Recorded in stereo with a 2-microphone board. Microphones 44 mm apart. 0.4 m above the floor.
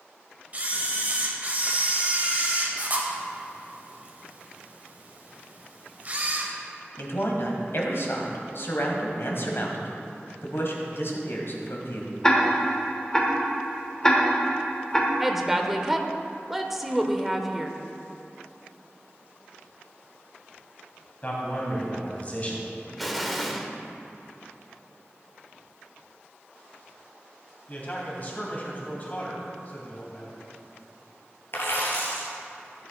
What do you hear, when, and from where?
0.5 s a camera shutter: 35° right (ahead or behind), 1.5 m
7.0 s a man speaking: 60° left (ahead or behind), 2 m
12.2 s ticking: 15° left (ahead or behind), 1.3 m
15.2 s a woman speaking: 5° right (ahead or behind), 0.9 m
21.2 s a man speaking: 35° left (ahead or behind), 3 m
23.0 s an explosion: centre (ahead or behind), 0.9 m
27.7 s a man speaking: 35° left (ahead or behind), 3 m
31.5 s a dropped coin: 60° left (ahead or behind), 3 m